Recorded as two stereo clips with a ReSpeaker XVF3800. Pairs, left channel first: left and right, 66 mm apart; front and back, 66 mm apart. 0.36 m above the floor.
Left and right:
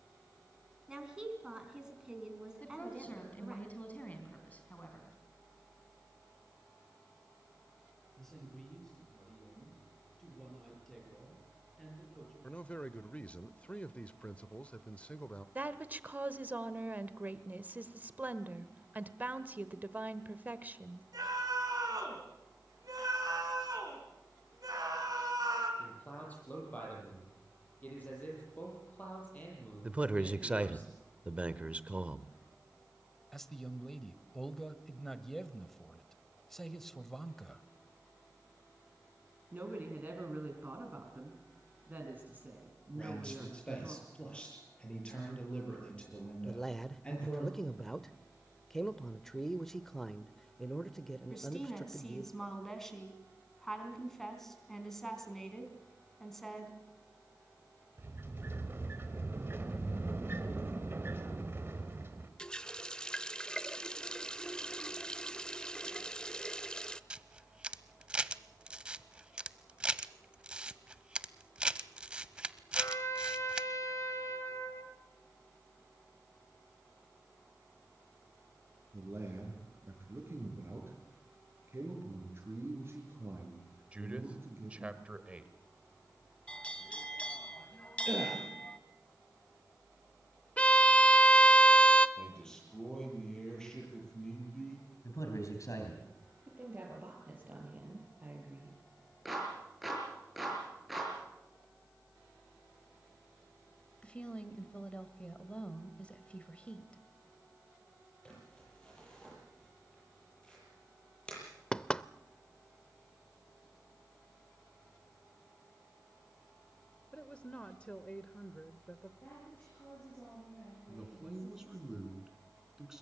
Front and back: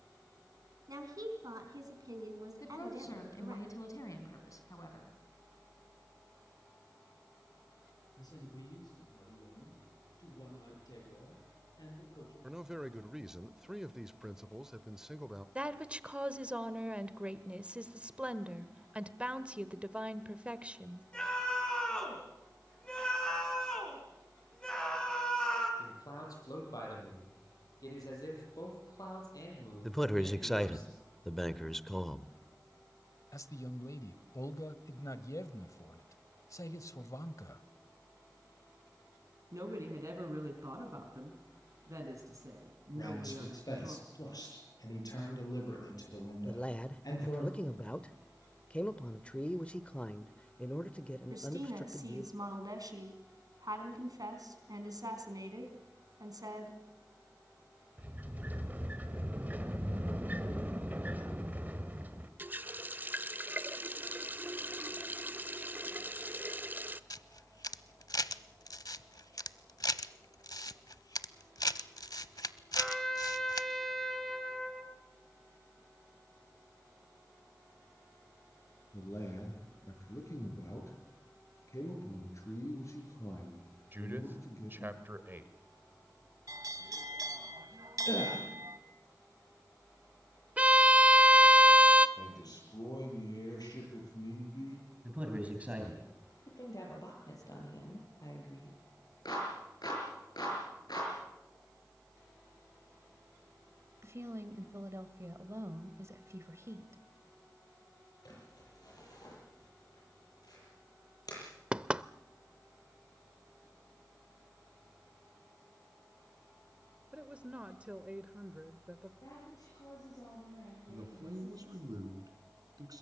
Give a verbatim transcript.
Now he thought his opinion was the correct one. Adam served in one utilitarian purpose, however. For no very good reason, three of these principles have been singled out. That which causes honor and greatness is the splendor and bounty of the divine perfection. No! No! No! The clouds float by the moon. It is as if both clouds and moon... The punter is excited. The banker is calm. Ask the young lady, Olga Ignatyevna, for it. Say it's for Vanka. Nobody had ever really thought about them. That is to say, Ransford's face flushed, and he turned deliberately to the window. The lad, and after looking about, came upon a tree which he climbed in order to get an Christina unobstructed view. Christina seized Monaldeschi, had him confessed and assassinated, and said, The lad, after looking about, came upon a tree which he climbed. Judith, chapter eight. They destroy the airship if need be. The punter is excited. Good thing to have a botanist on hand, I agree. The feeling in Philadelphia alone is at fever heat. It was not till eight hundred that the... The flame was removed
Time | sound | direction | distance
0.9 | a woman speaking | 165° right | 4.5 m
2.6 | a woman speaking | 25° left | 3.5 m
8.2 | a man speaking | 10° left | 9 m
12.4 | a man speaking | 115° left | 0.8 m
15.6 | a woman speaking | 125° right | 1.2 m
21.1 | a scream | 70° right | 4 m
25.8 | a man speaking | 25° left | 9.5 m
29.8 | a man speaking | 80° right | 0.9 m
33.3 | a man speaking | 5° left | 1.3 m
39.5 | a woman speaking | 150° right | 3.5 m
43.0 | a man speaking | 15° left | 9 m
46.5 | a man speaking | 20° left | 0.9 m
51.3 | a woman speaking | 175° left | 4 m
58.0 | a sliding door | 125° right | 1.5 m
62.4 | a running tap | 155° left | 0.6 m
67.1 | a camera shutter | 15° right | 0.7 m
72.8 | a trumpet | 85° left | 1.6 m
78.9 | a man speaking | 40° right | 7 m
83.9 | a man speaking | 150° right | 1.7 m
86.5 | a bell | 160° left | 1.5 m
88.0 | a gasp | 5° right | 6 m
90.6 | a violin | 140° left | 1.0 m
92.2 | a man speaking | 10° left | 9.5 m
95.0 | a man speaking | 115° left | 3 m
96.5 | a woman speaking | 25° right | 7.5 m
99.2 | a clap | straight ahead | 7 m
104.0 | a woman speaking | 155° left | 1.7 m
108.2 | crumpling | 15° left | 9.5 m
111.7 | knocking | 140° left | 0.5 m
117.1 | a woman speaking | 140° left | 0.9 m
119.2 | a woman speaking | 30° left | 9 m
120.9 | a man speaking | 170° right | 4 m